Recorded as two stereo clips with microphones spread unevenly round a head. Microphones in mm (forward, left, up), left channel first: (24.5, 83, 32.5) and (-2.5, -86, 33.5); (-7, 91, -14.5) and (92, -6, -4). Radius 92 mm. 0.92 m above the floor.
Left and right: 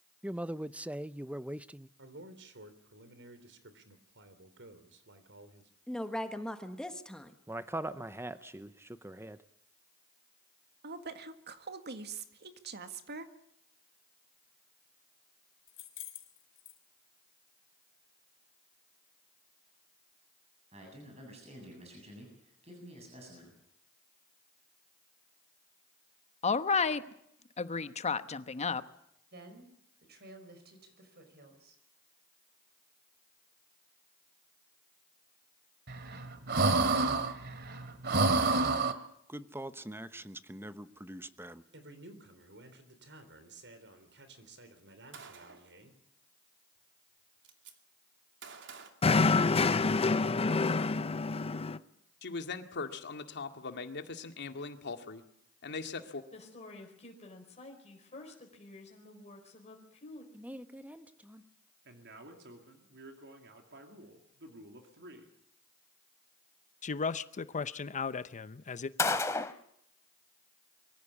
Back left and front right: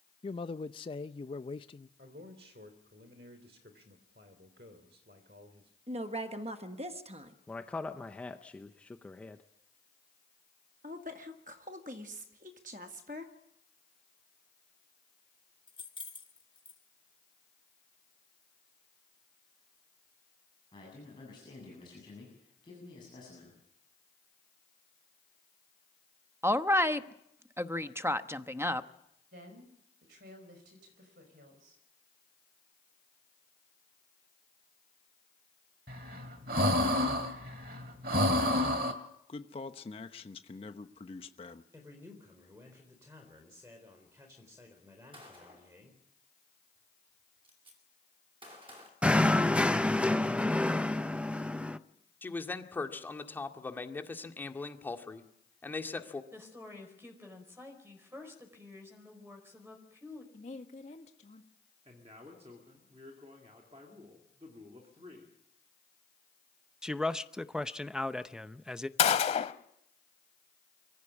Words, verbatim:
Your mother would say you were wasting. Our Lord's short, preliminary description of Pliable goes, like all his... No ragamuffin this time. When I caught up my hat, she shook her head. Oh, but how coldly you speak, Jasper. I do not understand you, Mister Jimmy. Give me a specimen. All right, agreed Trot, jumping up. Then the trail lifted to the foothills. Good thoughts and actions can never produce bad. Every newcomer who entered the tavern said on catching sight of Madame Thénardier, she was then perched on the top of a magnificent ambling palfrey, and they set forth. The story of Cupid and Psyche first appears in the works of Apulus. You made a good end, John. And now it's open. We are going out by rule, the rule of three. She rushed the question out at him as it...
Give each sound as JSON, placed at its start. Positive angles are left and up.
{"t": 0.2, "sound": "a man speaking", "azimuth_deg": 180, "distance_m": 0.5}
{"t": 2.0, "sound": "a man speaking", "azimuth_deg": -85, "distance_m": 3.0}
{"t": 5.9, "sound": "a woman speaking", "azimuth_deg": -5, "distance_m": 1.5}
{"t": 7.5, "sound": "a man speaking", "azimuth_deg": -160, "distance_m": 0.7}
{"t": 10.8, "sound": "a woman speaking", "azimuth_deg": -90, "distance_m": 1.9}
{"t": 15.7, "sound": "keys jangling", "azimuth_deg": 80, "distance_m": 4.5}
{"t": 20.7, "sound": "a man speaking", "azimuth_deg": -155, "distance_m": 7.5}
{"t": 26.4, "sound": "a woman speaking", "azimuth_deg": 30, "distance_m": 1.0}
{"t": 29.3, "sound": "a woman speaking", "azimuth_deg": -70, "distance_m": 5.5}
{"t": 35.9, "sound": "breathing", "azimuth_deg": -70, "distance_m": 1.7}
{"t": 39.3, "sound": "a man speaking", "azimuth_deg": -175, "distance_m": 0.9}
{"t": 41.7, "sound": "a man speaking", "azimuth_deg": -120, "distance_m": 4.0}
{"t": 45.1, "sound": "a gunshot", "azimuth_deg": -110, "distance_m": 2.5}
{"t": 49.0, "sound": "knocking", "azimuth_deg": 40, "distance_m": 0.7}
{"t": 52.2, "sound": "a man speaking", "azimuth_deg": 60, "distance_m": 2.0}
{"t": 56.3, "sound": "a woman speaking", "azimuth_deg": 30, "distance_m": 4.5}
{"t": 60.3, "sound": "a woman speaking", "azimuth_deg": 180, "distance_m": 1.6}
{"t": 61.9, "sound": "a man speaking", "azimuth_deg": -105, "distance_m": 2.5}
{"t": 66.8, "sound": "a man speaking", "azimuth_deg": 45, "distance_m": 0.8}
{"t": 69.0, "sound": "a gunshot", "azimuth_deg": 150, "distance_m": 0.9}